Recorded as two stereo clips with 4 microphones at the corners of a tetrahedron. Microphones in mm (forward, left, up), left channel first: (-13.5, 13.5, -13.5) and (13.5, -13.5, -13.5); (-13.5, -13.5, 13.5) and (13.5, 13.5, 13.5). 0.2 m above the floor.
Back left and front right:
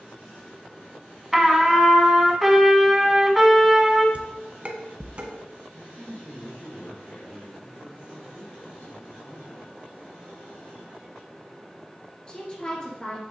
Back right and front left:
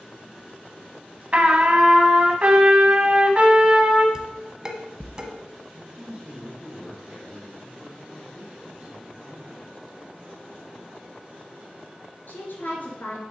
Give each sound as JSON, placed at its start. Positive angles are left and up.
{"t": 1.3, "sound": "a trumpet", "azimuth_deg": 35, "distance_m": 1.0}
{"t": 4.2, "sound": "dishes clattering", "azimuth_deg": -15, "distance_m": 1.0}
{"t": 5.7, "sound": "a man speaking", "azimuth_deg": 120, "distance_m": 3.5}
{"t": 12.3, "sound": "a woman speaking", "azimuth_deg": -160, "distance_m": 2.5}